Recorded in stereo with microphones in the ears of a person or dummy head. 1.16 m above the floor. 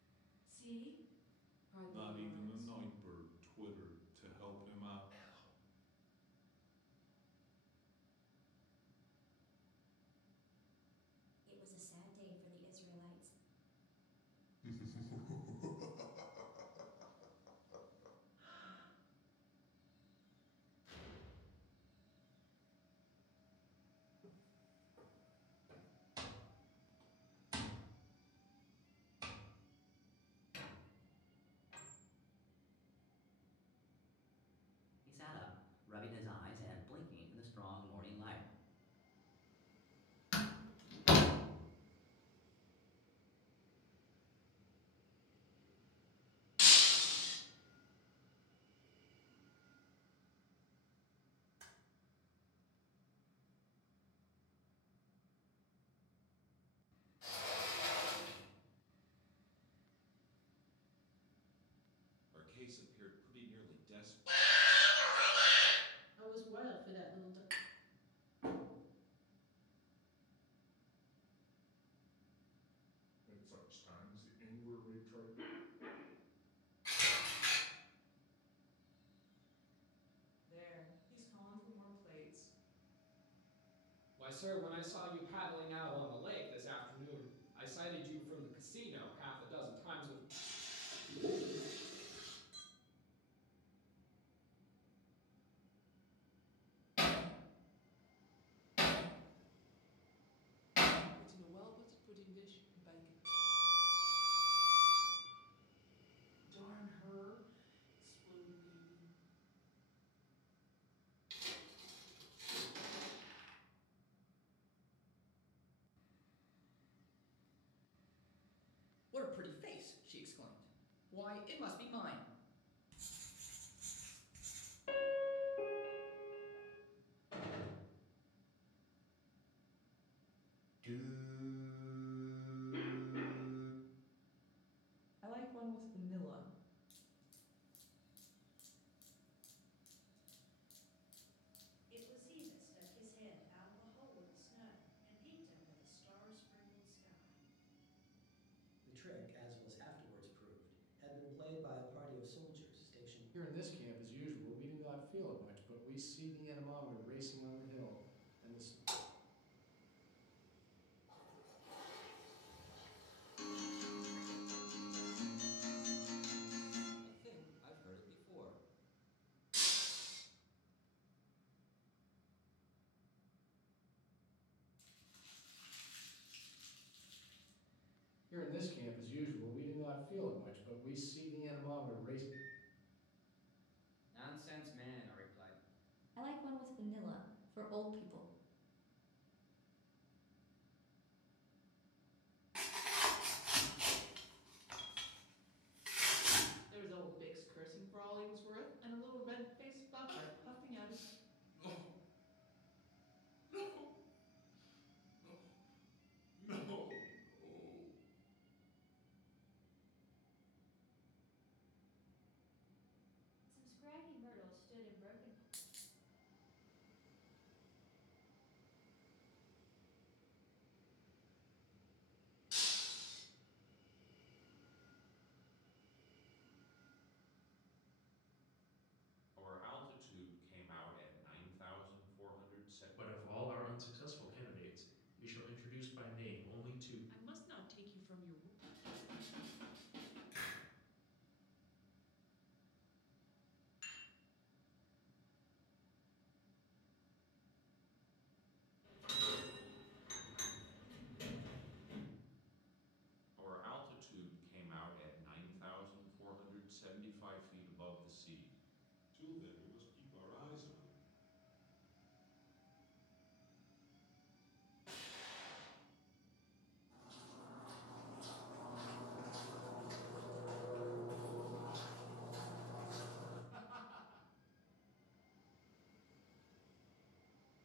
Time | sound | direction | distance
0.5 | a woman speaking | 65° left (ahead or behind) | 1.9 m
1.9 | a man speaking | 40° right (ahead or behind) | 0.9 m
5.1 | whispering | 5° left (ahead or behind) | 0.7 m
11.5 | a woman speaking | 70° right (ahead or behind) | 1.2 m
14.6 | laughter | 50° left (ahead or behind) | 0.8 m
18.4 | breathing | 45° right (ahead or behind) | 1.4 m
20.9 | an explosion | 60° left (ahead or behind) | 1.1 m
24.2 | footsteps | 20° right (ahead or behind) | 1.5 m
26.2 | an alarm clock | 20° right (ahead or behind) | 0.6 m
30.5 | a squeak | 45° left (ahead or behind) | 1.4 m
35.1 | a man speaking | 10° left (ahead or behind) | 1.1 m
40.3 | a door slam | 60° left (ahead or behind) | 0.9 m
46.6 | breaking glass | 45° left (ahead or behind) | 0.7 m
51.6 | typing on a keyboard | 30° right (ahead or behind) | 1.9 m
57.2 | a sliding door | 45° left (ahead or behind) | 1.9 m
62.3 | a man speaking | 25° right (ahead or behind) | 0.6 m
64.3 | a shout | 75° left (ahead or behind) | 1.8 m
66.2 | a woman speaking | 65° right (ahead or behind) | 1.5 m
67.5 | tapping | 45° right (ahead or behind) | 1.5 m
73.3 | a man speaking | 20° left (ahead or behind) | 1.3 m
75.4 | a cough | 15° left (ahead or behind) | 1.4 m
76.8 | a camera shutter | 20° left (ahead or behind) | 1.7 m
80.5 | a woman speaking | 65° left (ahead or behind) | 1.8 m
84.2 | a man speaking | 35° right (ahead or behind) | 0.9 m
90.3 | a toilet flushing | 35° right (ahead or behind) | 1.5 m
92.5 | a clink | 10° right (ahead or behind) | 1.4 m
97.0 | hammering | 40° left (ahead or behind) | 1.7 m
101.2 | a woman speaking | 20° left (ahead or behind) | 0.5 m
103.2 | a violin | 15° right (ahead or behind) | 0.6 m
106.4 | a woman speaking | 20° left (ahead or behind) | 2 m
111.3 | tearing paper | 40° right (ahead or behind) | 2.0 m
112.7 | a gunshot | 40° right (ahead or behind) | 0.9 m
119.1 | a man speaking | 40° left (ahead or behind) | 0.7 m
122.9 | writing | 35° right (ahead or behind) | 0.7 m
124.9 | a piano | 30° left (ahead or behind) | 0.6 m
127.3 | a gunshot | 25° left (ahead or behind) | 2 m
130.8 | singing | 80° right | 1.5 m
132.7 | a cough | 30° left (ahead or behind) | 1.8 m
135.2 | a woman speaking | 5° left (ahead or behind) | 0.6 m
136.9 | dripping | 20° left (ahead or behind) | 0.9 m
141.9 | a woman speaking | 40° right (ahead or behind) | 2 m
148.9 | a man speaking | 50° right (ahead or behind) | 1.1 m
153.3 | a man speaking | 70° right (ahead or behind) | 0.9 m
158.9 | a splash | 25° right (ahead or behind) | 2 m
161.1 | a toilet flushing | 50° left (ahead or behind) | 2.5 m
163.4 | a guitar | 75° left (ahead or behind) | 0.9 m
167.0 | a man speaking | 30° left (ahead or behind) | 0.8 m
169.5 | breaking glass | 50° right (ahead or behind) | 1.6 m
174.8 | crumpling | 30° left (ahead or behind) | 0.9 m
178.3 | a man speaking | 65° left (ahead or behind) | 1.4 m
182.3 | a microwave | 20° left (ahead or behind) | 1.6 m
184.1 | a man speaking | 5° left (ahead or behind) | 1.4 m
186.2 | a woman speaking | 30° right (ahead or behind) | 0.6 m
192.6 | tearing paper | 5° right (ahead or behind) | 0.6 m
196.7 | a woman speaking | 25° right (ahead or behind) | 2.0 m
200.1 | crying | 65° left (ahead or behind) | 1.0 m
206.9 | a microwave | 60° left (ahead or behind) | 0.7 m
213.5 | a woman speaking | 10° left (ahead or behind) | 1.6 m
215.5 | a dropped coin | centre (ahead or behind) | 0.5 m
222.5 | breaking glass | 65° left (ahead or behind) | 2 m
229.4 | a man speaking | 20° left (ahead or behind) | 1.3 m
233.0 | a man speaking | 70° left (ahead or behind) | 1.7 m
237.1 | a woman speaking | 55° left (ahead or behind) | 0.8 m
238.6 | dishes clattering | 45° right (ahead or behind) | 1.1 m
240.3 | a hiss | 50° left (ahead or behind) | 1.5 m
243.8 | dishes clattering | 85° left | 1.7 m
248.8 | a bell | 45° left (ahead or behind) | 2.0 m
253.4 | a man speaking | 85° right | 1.0 m
259.1 | a man speaking | 30° left (ahead or behind) | 1.7 m
264.9 | an explosion | 5° left (ahead or behind) | 1.1 m
266.9 | footsteps | 25° right (ahead or behind) | 1.9 m
273.5 | laughter | 45° right (ahead or behind) | 2 m